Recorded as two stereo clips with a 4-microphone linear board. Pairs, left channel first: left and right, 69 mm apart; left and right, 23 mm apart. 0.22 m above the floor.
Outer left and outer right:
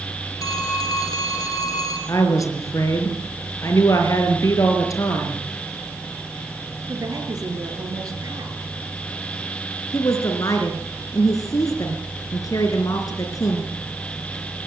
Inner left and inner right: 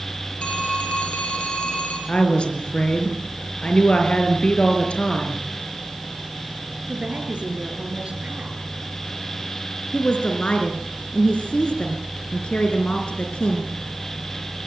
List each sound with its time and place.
0.4 s a phone ringing: 60° left (ahead or behind), 5 m
2.1 s a woman speaking: 50° left (ahead or behind), 4.5 m
6.9 s a woman speaking: 65° right (ahead or behind), 4.5 m
9.9 s a woman speaking: 60° left (ahead or behind), 3 m